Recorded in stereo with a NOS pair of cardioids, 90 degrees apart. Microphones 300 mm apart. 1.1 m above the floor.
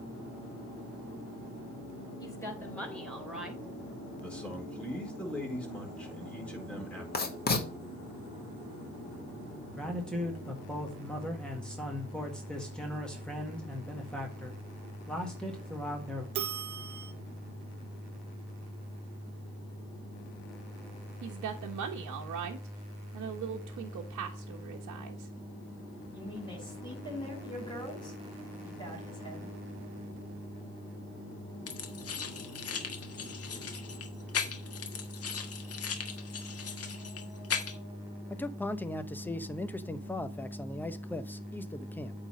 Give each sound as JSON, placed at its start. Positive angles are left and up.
{"t": 2.2, "sound": "a woman speaking", "azimuth_deg": 10, "distance_m": 4.0}
{"t": 4.2, "sound": "a man speaking", "azimuth_deg": 5, "distance_m": 4.0}
{"t": 7.1, "sound": "writing", "azimuth_deg": 30, "distance_m": 1.9}
{"t": 9.7, "sound": "a man speaking", "azimuth_deg": 5, "distance_m": 1.8}
{"t": 16.4, "sound": "a bell", "azimuth_deg": -65, "distance_m": 0.9}
{"t": 21.2, "sound": "a woman speaking", "azimuth_deg": -65, "distance_m": 1.3}
{"t": 26.1, "sound": "a woman speaking", "azimuth_deg": 15, "distance_m": 5.0}
{"t": 31.7, "sound": "keys jangling", "azimuth_deg": 50, "distance_m": 1.5}
{"t": 38.3, "sound": "a man speaking", "azimuth_deg": 5, "distance_m": 0.7}